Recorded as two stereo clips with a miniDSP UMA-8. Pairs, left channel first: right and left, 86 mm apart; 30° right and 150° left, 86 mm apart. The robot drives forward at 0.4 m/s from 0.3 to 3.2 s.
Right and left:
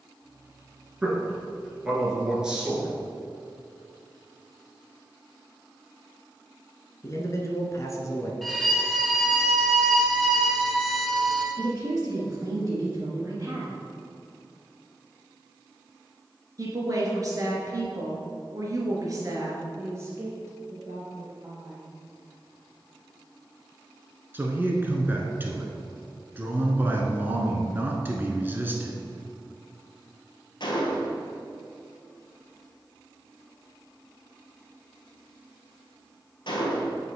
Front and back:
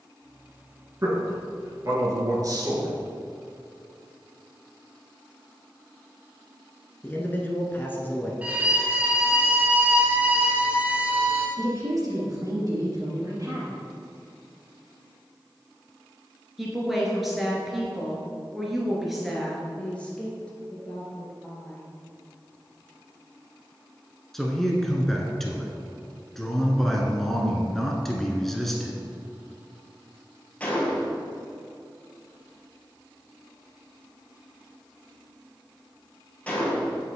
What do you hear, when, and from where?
1.0 s a man speaking: 160° left, 1.9 m; by 2.9 s 170° left, 2.5 m
7.0 s a man speaking: 80° right, 1.3 m
8.4 s a violin: 175° right, 1.1 m
11.6 s a woman speaking: 130° left, 2 m
16.6 s a woman speaking: 60° left, 1.8 m
19.8 s a woman speaking: 40° left, 2 m
24.3 s a man speaking: 55° left, 1.1 m
30.6 s a gunshot: 100° right, 1.5 m